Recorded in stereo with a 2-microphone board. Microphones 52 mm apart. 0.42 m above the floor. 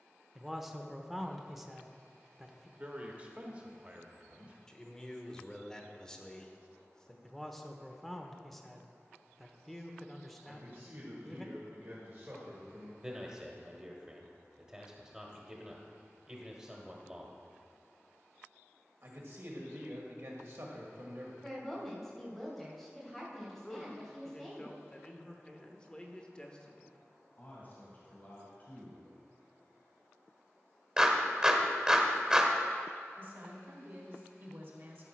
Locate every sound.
0.3 s a man speaking: 5° right (ahead or behind), 0.7 m
2.8 s a man speaking: 25° right (ahead or behind), 1.1 m
4.7 s a man speaking: 10° left (ahead or behind), 1.0 m
7.2 s a man speaking: centre (ahead or behind), 0.8 m
10.4 s a man speaking: 45° right (ahead or behind), 1.8 m
13.0 s a man speaking: 15° right (ahead or behind), 1.4 m
19.0 s a man speaking: 55° right (ahead or behind), 1.9 m
21.4 s a woman speaking: centre (ahead or behind), 2.5 m
23.6 s a man speaking: 20° left (ahead or behind), 0.8 m
27.4 s a man speaking: 30° left (ahead or behind), 2.5 m
31.0 s a clap: 15° right (ahead or behind), 1.1 m
33.2 s a woman speaking: 45° right (ahead or behind), 1.7 m